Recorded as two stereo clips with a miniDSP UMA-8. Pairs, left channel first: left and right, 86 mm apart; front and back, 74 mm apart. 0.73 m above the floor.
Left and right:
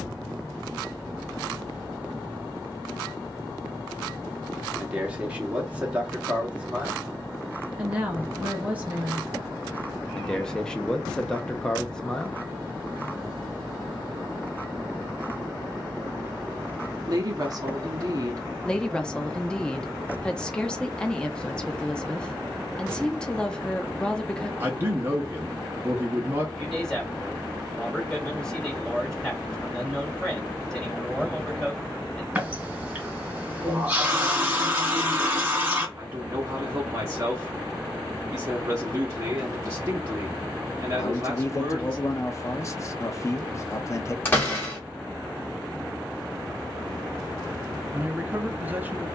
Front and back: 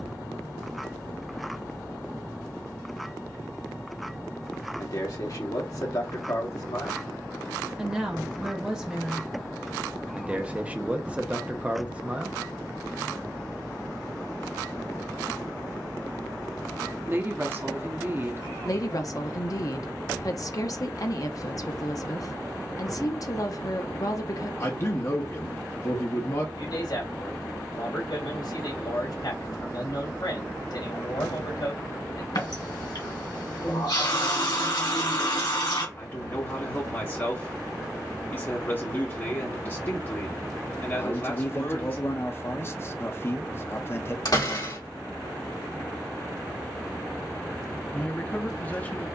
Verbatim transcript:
I dare say she would, said Doctor Carr with a smile. And now, where was Mary? I dare say she would, said Doctor Carr with a smile. Lady Russell, indeed. Lady Russell, indeed, had scarcely any influence with Elizabeth, and seemed to love her rather because... I do know him, or he would not... A few days afterward, Robert Goodwin received a large package from an unknown friend, containing a warm overcoat and... I don't know how to help myself, he said resolutely and distinctly, and as his last words... Are we to leave them to overrun our forests, our fields, our plantations? When he recovered possession of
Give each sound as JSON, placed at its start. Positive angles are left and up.
{"t": 4.8, "sound": "a man speaking", "azimuth_deg": -20, "distance_m": 1.3}
{"t": 7.8, "sound": "a woman speaking", "azimuth_deg": -120, "distance_m": 1.0}
{"t": 10.2, "sound": "a man speaking", "azimuth_deg": 150, "distance_m": 0.5}
{"t": 17.1, "sound": "a woman speaking", "azimuth_deg": -125, "distance_m": 1.0}
{"t": 18.6, "sound": "a woman speaking", "azimuth_deg": 15, "distance_m": 0.7}
{"t": 24.6, "sound": "a man speaking", "azimuth_deg": -35, "distance_m": 0.9}
{"t": 26.6, "sound": "a man speaking", "azimuth_deg": 10, "distance_m": 2.0}
{"t": 32.4, "sound": "a running tap", "azimuth_deg": -15, "distance_m": 2.5}
{"t": 36.0, "sound": "a man speaking", "azimuth_deg": -40, "distance_m": 1.2}
{"t": 41.0, "sound": "a man speaking", "azimuth_deg": 45, "distance_m": 0.6}
{"t": 44.2, "sound": "a door slam", "azimuth_deg": 25, "distance_m": 1.7}
{"t": 47.9, "sound": "a man speaking", "azimuth_deg": -45, "distance_m": 0.6}